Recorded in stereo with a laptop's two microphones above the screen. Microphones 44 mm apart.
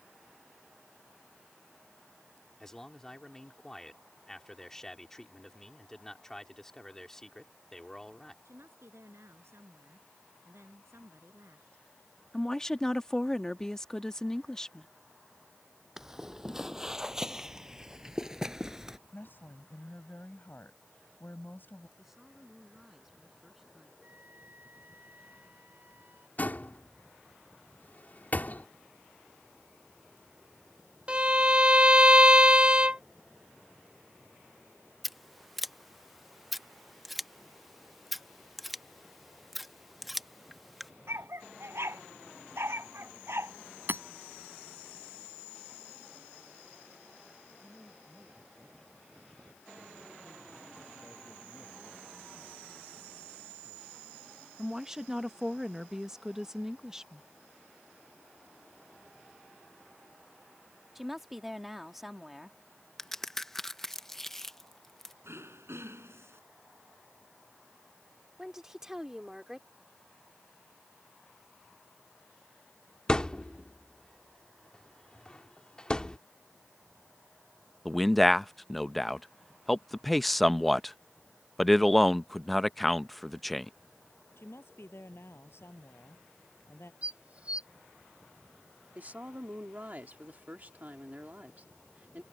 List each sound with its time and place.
2.6 s a man speaking: 10° left (ahead or behind)
8.4 s a woman speaking: 90° right
12.3 s a woman speaking: 15° left (ahead or behind)
16.0 s footsteps: 10° right (ahead or behind); by 19.0 s 15° right (ahead or behind)
19.1 s a woman speaking: 50° left (ahead or behind)
22.0 s a woman speaking: 5° right (ahead or behind)
24.0 s a flute: 50° right (ahead or behind)
26.4 s a door slam: 45° left (ahead or behind)
31.1 s a violin: 25° right (ahead or behind)
35.0 s scissors: centre (ahead or behind)
41.1 s a dog barking: 80° right
43.9 s hammering: 60° right (ahead or behind)
47.6 s a man speaking: 20° left (ahead or behind)
54.6 s a woman speaking: 10° right (ahead or behind)
61.0 s a woman speaking: 5° right (ahead or behind)
63.0 s a crack: 10° left (ahead or behind)
65.2 s throat clearing: 90° right
68.4 s a woman speaking: 10° right (ahead or behind)
73.1 s a thud: 20° left (ahead or behind)
77.8 s a man speaking: 5° left (ahead or behind)
84.4 s a woman speaking: 70° left (ahead or behind)
87.0 s dishes clattering: 30° right (ahead or behind)
89.0 s a woman speaking: 40° right (ahead or behind)